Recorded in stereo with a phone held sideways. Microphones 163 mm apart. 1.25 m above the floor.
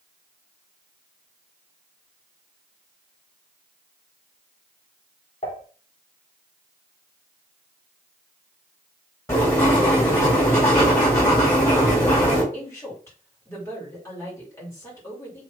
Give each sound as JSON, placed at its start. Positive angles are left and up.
{"t": 5.4, "sound": "dishes clattering", "side_deg": 45, "distance_m": 1.8}
{"t": 9.3, "sound": "writing", "side_deg": 20, "distance_m": 2.5}
{"t": 12.5, "sound": "a woman speaking", "side_deg": 15, "distance_m": 2.5}